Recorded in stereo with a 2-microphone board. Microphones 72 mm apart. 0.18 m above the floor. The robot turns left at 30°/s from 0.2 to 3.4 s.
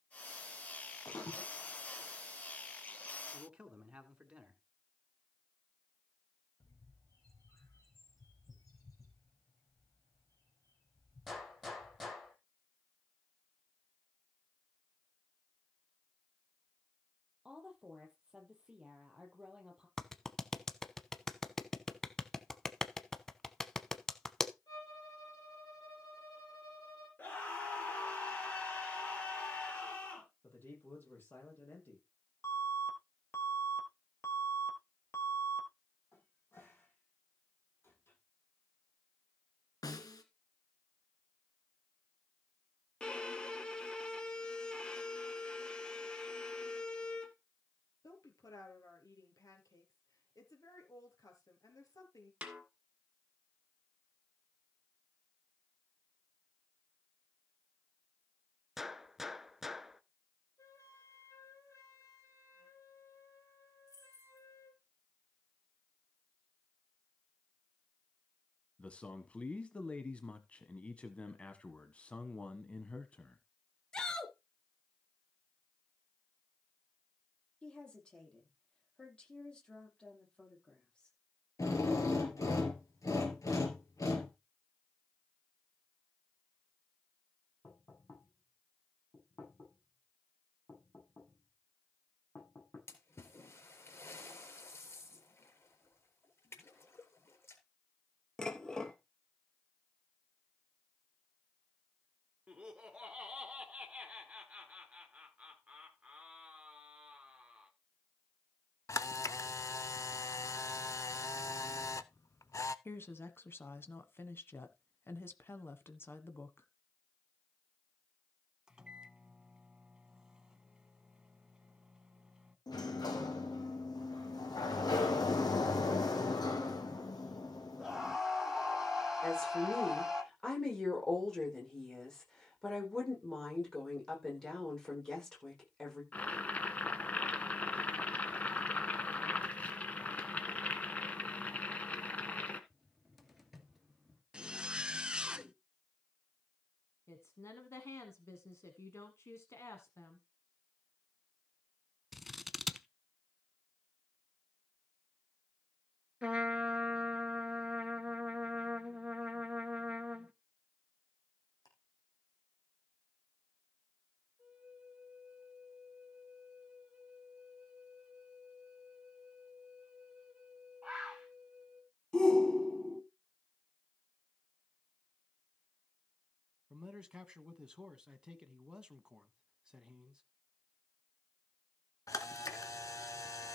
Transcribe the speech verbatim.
We'll kill them and have them for dinner. All the forests of the Sierra are growing upon... But the deep woods were silent and empty. Don't be put out of our eating pancakes. It's a very old custom, and there's something... The song pleased the ladies much, and each of them afterwards sung one in her turn. No! She hesitated. Her tears dropped on the photographs. Here's his exercise not finished yet, and his pen left inside the book. As for me, I'm a year older than he is, but I wouldn't mind going up and down from Guestwick every... It's none of the hands' business if you don't choose to ask them. From letters captured with his horse, I take it he was from Corinth, said Haynes.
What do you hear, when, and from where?
1.1 s a splash: 60° left (ahead or behind), 8.5 m; by 2.2 s 30° left (ahead or behind), 8.5 m
3.3 s a man speaking: 15° right (ahead or behind), 2.5 m
6.6 s a bird: 50° left (ahead or behind), 4.5 m
11.3 s a gunshot: centre (ahead or behind), 8.5 m
17.4 s a woman speaking: 10° right (ahead or behind), 6 m
20.0 s a clap: 5° left (ahead or behind), 0.9 m
24.7 s a violin: 65° left (ahead or behind), 5.5 m
27.2 s a scream: 25° left (ahead or behind), 3.5 m
30.4 s a man speaking: 25° left (ahead or behind), 7.5 m
32.4 s an alarm: 40° left (ahead or behind), 2.5 m
36.1 s a cupboard door: 35° left (ahead or behind), 8.5 m
39.8 s a snare drum: 60° left (ahead or behind), 2.0 m
43.0 s a violin: 15° left (ahead or behind), 1.6 m
48.0 s a woman speaking: 55° left (ahead or behind), 4.5 m
52.4 s a snare drum: 20° right (ahead or behind), 2.5 m
58.8 s a gunshot: 5° right (ahead or behind), 0.7 m
60.6 s a flute: 45° left (ahead or behind), 3 m
63.9 s keys jangling: 45° left (ahead or behind), 2 m
68.8 s a man speaking: 15° left (ahead or behind), 1.1 m
73.9 s a shout: 10° left (ahead or behind), 2.5 m
77.6 s a woman speaking: 15° left (ahead or behind), 6.5 m
81.6 s a drill: 50° left (ahead or behind), 4 m
87.6 s knocking: 40° left (ahead or behind), 8 m
92.9 s a splash: 40° left (ahead or behind), 4 m
98.4 s dishes clattering: 10° left (ahead or behind), 2.5 m
102.5 s laughter: 15° right (ahead or behind), 2 m
108.9 s a camera shutter: 45° left (ahead or behind), 0.7 m
112.8 s a woman speaking: 35° left (ahead or behind), 1.5 m
118.7 s a microwave: 10° right (ahead or behind), 1.1 m
122.7 s a sliding door: 65° left (ahead or behind), 2.0 m
127.8 s a scream: 5° right (ahead or behind), 9.5 m
129.2 s a woman speaking: 10° left (ahead or behind), 9.5 m
136.1 s boiling: 20° left (ahead or behind), 1.6 m
142.7 s a cupboard door: centre (ahead or behind), 2.5 m
144.3 s a zipper: 15° right (ahead or behind), 0.6 m
147.1 s a woman speaking: 40° left (ahead or behind), 1.9 m
152.1 s scissors: centre (ahead or behind), 0.7 m
156.2 s a trumpet: 15° right (ahead or behind), 0.7 m
161.7 s ticking: 65° left (ahead or behind), 4.5 m
164.4 s a flute: 15° right (ahead or behind), 3 m
170.8 s a bird: 10° right (ahead or behind), 3.5 m
172.1 s a shout: 10° left (ahead or behind), 1.1 m
176.7 s a man speaking: 10° right (ahead or behind), 1.2 m
182.1 s a camera shutter: 50° left (ahead or behind), 1.9 m